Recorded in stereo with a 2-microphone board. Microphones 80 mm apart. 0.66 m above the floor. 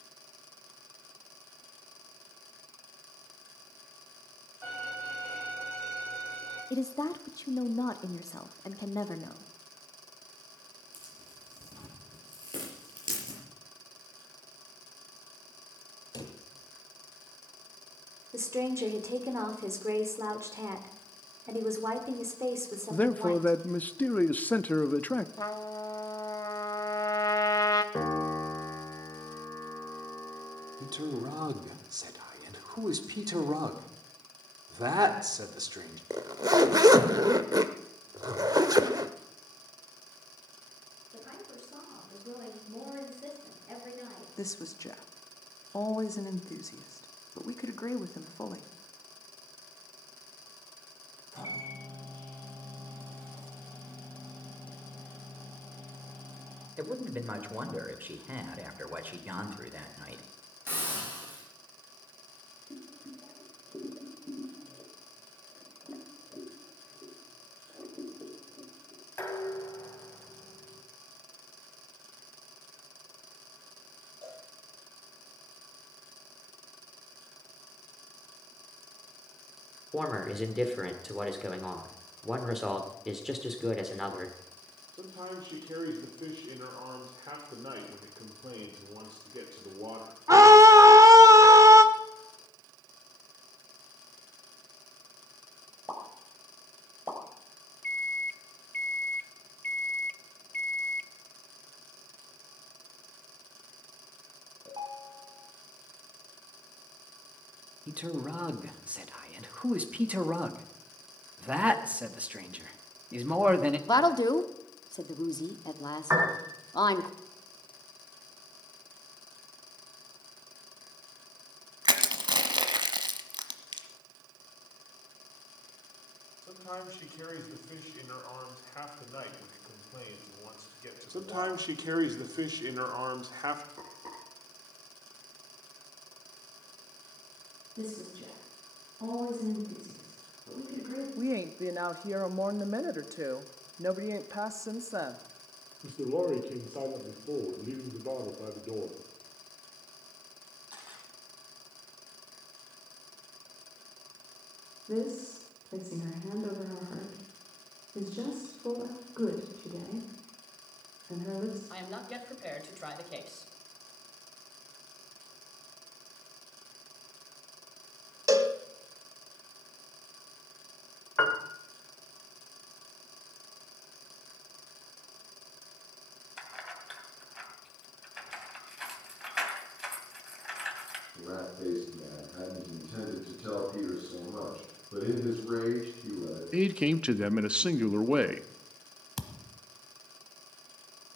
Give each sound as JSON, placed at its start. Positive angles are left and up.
{"t": 4.6, "sound": "a violin", "side_deg": -30, "distance_m": 8.0}
{"t": 6.7, "sound": "a woman speaking", "side_deg": 45, "distance_m": 0.9}
{"t": 10.9, "sound": "tearing paper", "side_deg": -85, "distance_m": 6.0}
{"t": 16.1, "sound": "a drawer", "side_deg": 60, "distance_m": 1.8}
{"t": 18.3, "sound": "a woman speaking", "side_deg": -35, "distance_m": 2.5}
{"t": 22.9, "sound": "a man speaking", "side_deg": 20, "distance_m": 0.6}
{"t": 25.4, "sound": "a trumpet", "side_deg": 50, "distance_m": 1.0}
{"t": 27.9, "sound": "a piano", "side_deg": 35, "distance_m": 1.9}
{"t": 30.8, "sound": "a man speaking", "side_deg": -55, "distance_m": 1.6}
{"t": 36.1, "sound": "a zipper", "side_deg": -55, "distance_m": 0.9}
{"t": 41.1, "sound": "a woman speaking", "side_deg": -35, "distance_m": 9.5}
{"t": 44.4, "sound": "a woman speaking", "side_deg": 45, "distance_m": 1.1}
{"t": 51.3, "sound": "a microwave", "side_deg": -50, "distance_m": 9.5}
{"t": 56.8, "sound": "a man speaking", "side_deg": -25, "distance_m": 2.0}
{"t": 60.7, "sound": "a hiss", "side_deg": -30, "distance_m": 8.0}
{"t": 62.7, "sound": "boiling", "side_deg": -10, "distance_m": 2.5}
{"t": 69.2, "sound": "dishes clattering", "side_deg": 30, "distance_m": 3.0}
{"t": 74.2, "sound": "a cowbell", "side_deg": -75, "distance_m": 9.0}
{"t": 79.9, "sound": "a man speaking", "side_deg": -5, "distance_m": 1.7}
{"t": 84.9, "sound": "a man speaking", "side_deg": -65, "distance_m": 2.0}
{"t": 90.3, "sound": "a scream", "side_deg": -45, "distance_m": 1.9}
{"t": 95.9, "sound": "a pop", "side_deg": -25, "distance_m": 3.5}
{"t": 97.8, "sound": "a microwave", "side_deg": 20, "distance_m": 0.5}
{"t": 104.7, "sound": "a ringtone", "side_deg": -70, "distance_m": 3.0}
{"t": 107.9, "sound": "a man speaking", "side_deg": -20, "distance_m": 1.2}
{"t": 113.9, "sound": "a woman speaking", "side_deg": 60, "distance_m": 1.0}
{"t": 116.1, "sound": "a piano", "side_deg": -35, "distance_m": 4.0}
{"t": 121.8, "sound": "crushing", "side_deg": -75, "distance_m": 1.2}
{"t": 126.4, "sound": "a man speaking", "side_deg": 40, "distance_m": 3.5}
{"t": 131.1, "sound": "a man speaking", "side_deg": -60, "distance_m": 1.5}
{"t": 133.8, "sound": "frying", "side_deg": -60, "distance_m": 5.0}
{"t": 137.8, "sound": "a woman speaking", "side_deg": -75, "distance_m": 6.5}
{"t": 141.2, "sound": "a woman speaking", "side_deg": -40, "distance_m": 0.7}
{"t": 145.8, "sound": "a man speaking", "side_deg": -20, "distance_m": 1.7}
{"t": 150.7, "sound": "a camera shutter", "side_deg": -20, "distance_m": 6.5}
{"t": 154.9, "sound": "a woman speaking", "side_deg": -20, "distance_m": 2.5}
{"t": 161.7, "sound": "a woman speaking", "side_deg": 5, "distance_m": 3.5}
{"t": 168.3, "sound": "a cowbell", "side_deg": -45, "distance_m": 1.3}
{"t": 171.2, "sound": "a piano", "side_deg": 30, "distance_m": 1.5}
{"t": 176.4, "sound": "keys jangling", "side_deg": -5, "distance_m": 2.5}
{"t": 181.2, "sound": "a man speaking", "side_deg": -5, "distance_m": 8.0}
{"t": 186.5, "sound": "a man speaking", "side_deg": -15, "distance_m": 0.7}
{"t": 189.2, "sound": "a thud", "side_deg": 5, "distance_m": 1.1}